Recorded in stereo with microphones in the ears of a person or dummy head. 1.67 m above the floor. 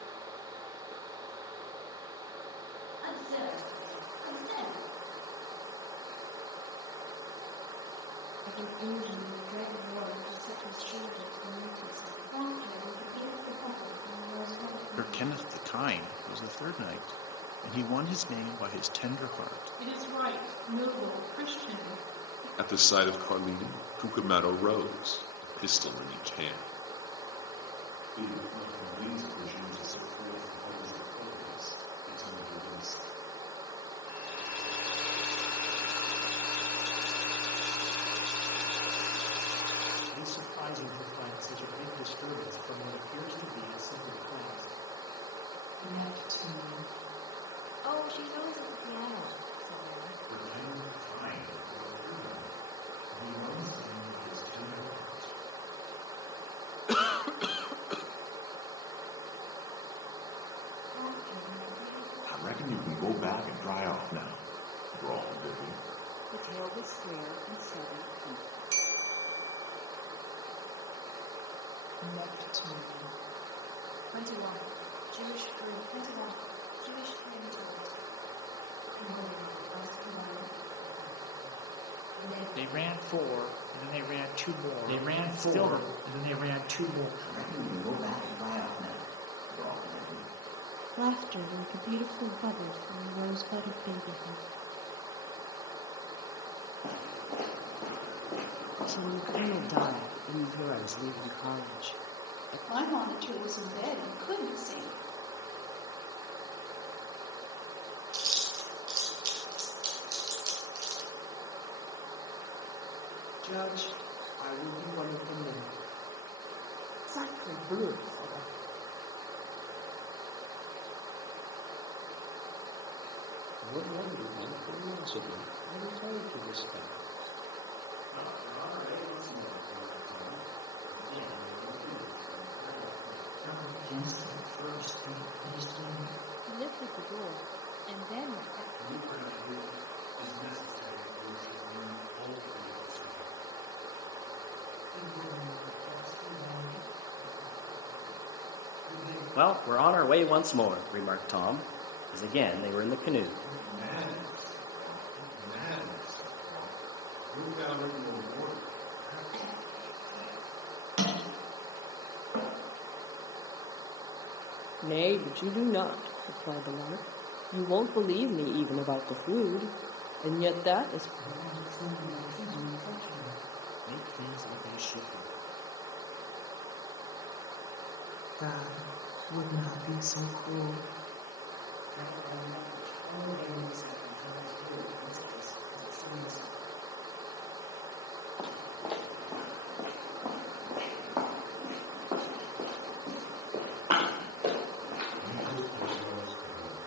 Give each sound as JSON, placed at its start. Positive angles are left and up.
{"t": 3.0, "sound": "a woman speaking", "side_deg": -80, "distance_m": 3.5}
{"t": 8.4, "sound": "a woman speaking", "side_deg": -40, "distance_m": 2.0}
{"t": 12.3, "sound": "a woman speaking", "side_deg": -35, "distance_m": 5.5}
{"t": 15.0, "sound": "a man speaking", "side_deg": 75, "distance_m": 0.5}
{"t": 19.8, "sound": "a woman speaking", "side_deg": -65, "distance_m": 1.6}
{"t": 22.6, "sound": "a man speaking", "side_deg": 85, "distance_m": 0.8}
{"t": 28.2, "sound": "a man speaking", "side_deg": -40, "distance_m": 4.0}
{"t": 34.0, "sound": "a hair dryer", "side_deg": -10, "distance_m": 1.6}
{"t": 40.1, "sound": "a man speaking", "side_deg": 45, "distance_m": 2.0}
{"t": 45.8, "sound": "a woman speaking", "side_deg": -45, "distance_m": 5.5}
{"t": 47.8, "sound": "a woman speaking", "side_deg": 70, "distance_m": 1.1}
{"t": 50.3, "sound": "a man speaking", "side_deg": -75, "distance_m": 4.5}
{"t": 56.9, "sound": "a cough", "side_deg": 5, "distance_m": 0.7}
{"t": 60.9, "sound": "a woman speaking", "side_deg": -60, "distance_m": 3.0}
{"t": 62.3, "sound": "a man speaking", "side_deg": 20, "distance_m": 1.3}
{"t": 66.3, "sound": "a woman speaking", "side_deg": 20, "distance_m": 0.7}
{"t": 68.7, "sound": "a bell", "side_deg": -70, "distance_m": 1.7}
{"t": 72.0, "sound": "a woman speaking", "side_deg": 25, "distance_m": 1.8}
{"t": 74.1, "sound": "a woman speaking", "side_deg": -75, "distance_m": 0.9}
{"t": 75.9, "sound": "a woman speaking", "side_deg": 75, "distance_m": 2.5}
{"t": 78.9, "sound": "a woman speaking", "side_deg": -75, "distance_m": 5.5}
{"t": 82.5, "sound": "a man speaking", "side_deg": 60, "distance_m": 0.9}
{"t": 84.9, "sound": "a man speaking", "side_deg": -85, "distance_m": 0.9}
{"t": 87.2, "sound": "a man speaking", "side_deg": -15, "distance_m": 2.5}
{"t": 91.0, "sound": "a woman speaking", "side_deg": -45, "distance_m": 0.5}
{"t": 96.8, "sound": "footsteps", "side_deg": -35, "distance_m": 2.5}
{"t": 98.9, "sound": "a woman speaking", "side_deg": 75, "distance_m": 0.8}
{"t": 102.7, "sound": "a woman speaking", "side_deg": 35, "distance_m": 2.5}
{"t": 108.1, "sound": "chewing", "side_deg": -45, "distance_m": 2.0}
{"t": 113.4, "sound": "a woman speaking", "side_deg": 60, "distance_m": 1.7}
{"t": 117.1, "sound": "a woman speaking", "side_deg": -15, "distance_m": 0.6}
{"t": 123.6, "sound": "a man speaking", "side_deg": -20, "distance_m": 1.3}
{"t": 128.1, "sound": "a man speaking", "side_deg": -75, "distance_m": 3.5}
{"t": 133.4, "sound": "a woman speaking", "side_deg": -50, "distance_m": 3.5}
{"t": 136.5, "sound": "a woman speaking", "side_deg": 10, "distance_m": 0.6}
{"t": 138.7, "sound": "a man speaking", "side_deg": -85, "distance_m": 4.0}
{"t": 144.9, "sound": "a woman speaking", "side_deg": -50, "distance_m": 3.5}
{"t": 149.3, "sound": "a man speaking", "side_deg": 35, "distance_m": 0.5}
{"t": 153.4, "sound": "a man speaking", "side_deg": -45, "distance_m": 3.0}
{"t": 155.2, "sound": "a man speaking", "side_deg": -65, "distance_m": 5.5}
{"t": 159.3, "sound": "a clink", "side_deg": -65, "distance_m": 1.8}
{"t": 164.8, "sound": "a woman speaking", "side_deg": 20, "distance_m": 0.6}
{"t": 171.2, "sound": "a woman speaking", "side_deg": 15, "distance_m": 1.9}
{"t": 173.9, "sound": "a man speaking", "side_deg": 65, "distance_m": 0.9}
{"t": 178.4, "sound": "a woman speaking", "side_deg": 60, "distance_m": 1.0}
{"t": 181.9, "sound": "a man speaking", "side_deg": -90, "distance_m": 4.0}
{"t": 188.4, "sound": "footsteps", "side_deg": 5, "distance_m": 2.5}
{"t": 195.2, "sound": "a man speaking", "side_deg": -85, "distance_m": 6.0}